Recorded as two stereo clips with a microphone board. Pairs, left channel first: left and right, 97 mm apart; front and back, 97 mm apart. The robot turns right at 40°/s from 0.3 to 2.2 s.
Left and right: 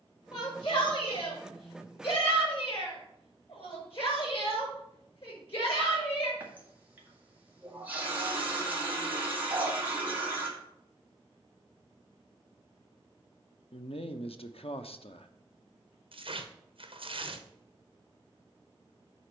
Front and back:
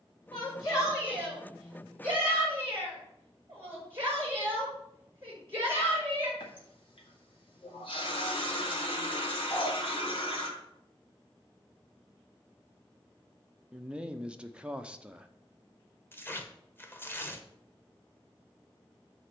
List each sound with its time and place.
0.3 s a shout: 35° left, 4.5 m; by 6.3 s 110° left, 4.5 m
6.4 s a running tap: 20° right, 1.9 m
9.5 s a dog barking: 25° right, 1.8 m
13.7 s a man speaking: 100° left, 0.7 m
16.1 s tearing paper: 65° right, 0.8 m